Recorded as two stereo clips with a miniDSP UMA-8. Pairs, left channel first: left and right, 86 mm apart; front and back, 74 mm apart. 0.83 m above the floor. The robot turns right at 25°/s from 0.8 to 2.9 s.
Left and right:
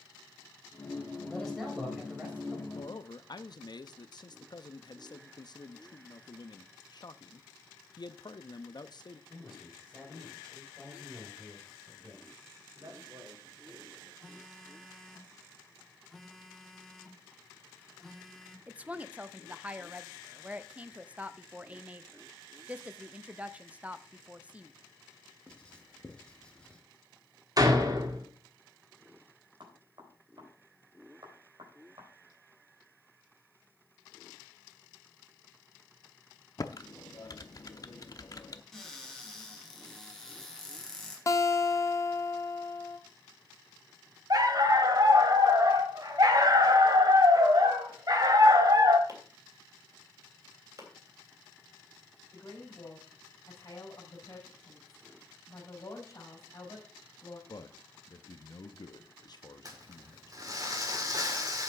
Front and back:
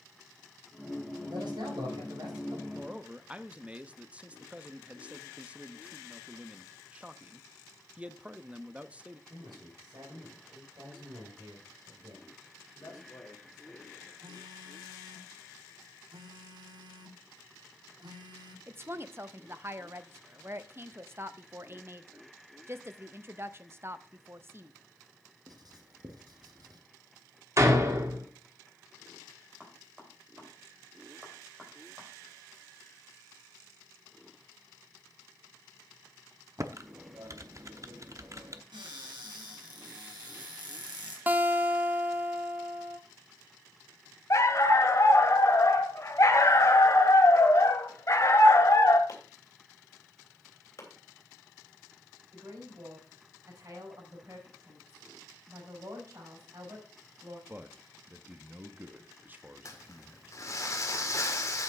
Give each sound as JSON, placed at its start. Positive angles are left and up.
{"t": 1.3, "sound": "a man speaking", "azimuth_deg": 170, "distance_m": 5.0}
{"t": 2.7, "sound": "a man speaking", "azimuth_deg": 105, "distance_m": 0.7}
{"t": 9.3, "sound": "a man speaking", "azimuth_deg": -165, "distance_m": 3.5}
{"t": 12.8, "sound": "a man speaking", "azimuth_deg": -55, "distance_m": 3.0}
{"t": 14.2, "sound": "a phone buzzing", "azimuth_deg": 175, "distance_m": 0.9}
{"t": 18.7, "sound": "a woman speaking", "azimuth_deg": -155, "distance_m": 0.6}
{"t": 25.5, "sound": "writing", "azimuth_deg": 170, "distance_m": 1.7}
{"t": 27.6, "sound": "a door slam", "azimuth_deg": -135, "distance_m": 1.6}
{"t": 29.6, "sound": "knocking", "azimuth_deg": -105, "distance_m": 3.5}
{"t": 36.6, "sound": "typing on a keyboard", "azimuth_deg": 135, "distance_m": 0.7}
{"t": 38.7, "sound": "a cupboard door", "azimuth_deg": 175, "distance_m": 4.0}
{"t": 41.3, "sound": "a guitar", "azimuth_deg": 125, "distance_m": 0.7}
{"t": 44.3, "sound": "a dog barking", "azimuth_deg": -50, "distance_m": 1.5}
{"t": 49.1, "sound": "chopping", "azimuth_deg": -45, "distance_m": 3.0}
{"t": 52.3, "sound": "a woman speaking", "azimuth_deg": 135, "distance_m": 4.5}
{"t": 57.5, "sound": "a man speaking", "azimuth_deg": 120, "distance_m": 0.9}
{"t": 59.6, "sound": "crumpling", "azimuth_deg": -45, "distance_m": 2.0}